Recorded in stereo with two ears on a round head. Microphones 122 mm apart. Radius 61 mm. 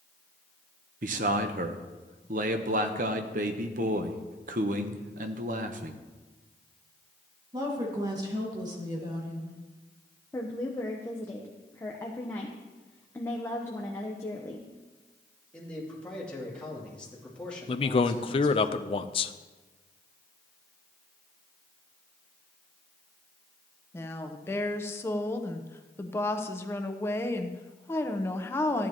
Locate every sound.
1.0 s a man speaking: 65° right (ahead or behind), 1.0 m
7.5 s a woman speaking: 30° right (ahead or behind), 2 m
10.3 s a woman speaking: 20° left (ahead or behind), 1.0 m
15.5 s a man speaking: 10° left (ahead or behind), 3 m
17.7 s a man speaking: 40° left (ahead or behind), 0.6 m
23.9 s a woman speaking: 20° left (ahead or behind), 0.8 m